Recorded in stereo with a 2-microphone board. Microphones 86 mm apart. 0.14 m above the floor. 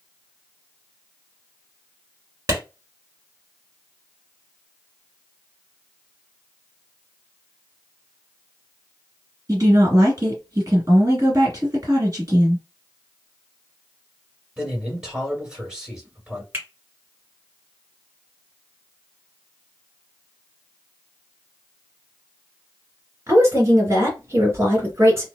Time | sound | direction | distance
2.5 | a clap | 40° right (ahead or behind) | 1.2 m
9.5 | a woman speaking | 35° right (ahead or behind) | 2.0 m
14.6 | a man speaking | 5° right (ahead or behind) | 1.5 m
16.5 | a finger snap | 25° right (ahead or behind) | 1.5 m
23.3 | a woman speaking | 30° right (ahead or behind) | 2.0 m